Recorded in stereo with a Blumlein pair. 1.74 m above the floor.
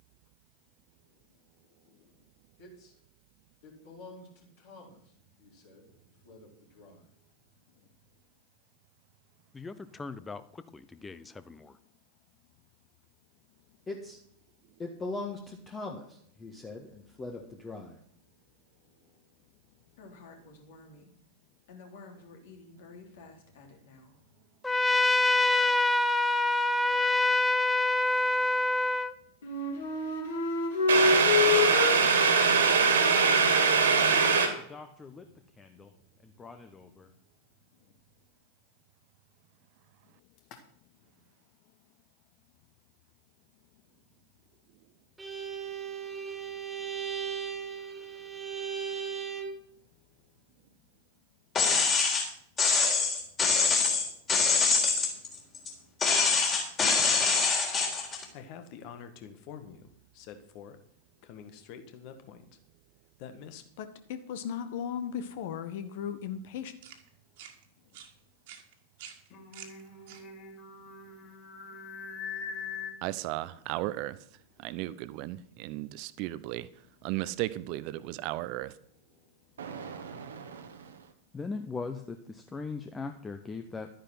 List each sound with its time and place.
2.6 s a man speaking: 55° left, 5 m
9.5 s a man speaking: 15° left, 0.9 m
13.9 s a man speaking: 20° left, 1.6 m
20.0 s a woman speaking: 55° left, 3 m
24.6 s a trumpet: 10° left, 0.7 m
29.4 s a flute: 65° left, 3 m
30.9 s boiling: 65° right, 2.5 m
34.6 s a man speaking: 20° left, 1.2 m
40.4 s a splash: 40° left, 2.0 m
45.2 s a violin: 5° right, 2.5 m
51.5 s breaking glass: 25° left, 4 m
58.3 s a man speaking: 45° left, 1.7 m
63.8 s a woman speaking: 50° left, 1.4 m
66.8 s chewing: 50° right, 2 m
69.3 s singing: 40° left, 3 m
73.0 s a man speaking: 45° right, 0.8 m
79.6 s an explosion: 65° right, 1.3 m
81.3 s a man speaking: 15° left, 0.9 m